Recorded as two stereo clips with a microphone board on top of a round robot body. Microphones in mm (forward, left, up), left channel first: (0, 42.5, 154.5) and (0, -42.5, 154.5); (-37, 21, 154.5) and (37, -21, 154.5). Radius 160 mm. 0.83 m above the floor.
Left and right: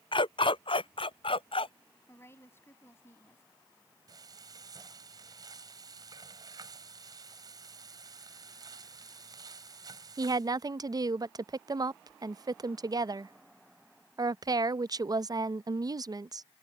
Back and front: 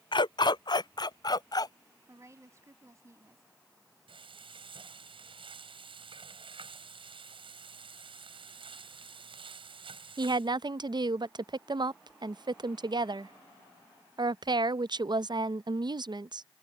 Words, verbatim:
Arrayed with scrupulous neatness. He had nothing to do but to pick them up and fit them together, a repair which it was an amusement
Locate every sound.
0.1 s a dog barking: 115° left; by 1.7 s 105° left
2.1 s a woman speaking: 25° left
4.1 s frying: 45° right
10.2 s a woman speaking: 55° right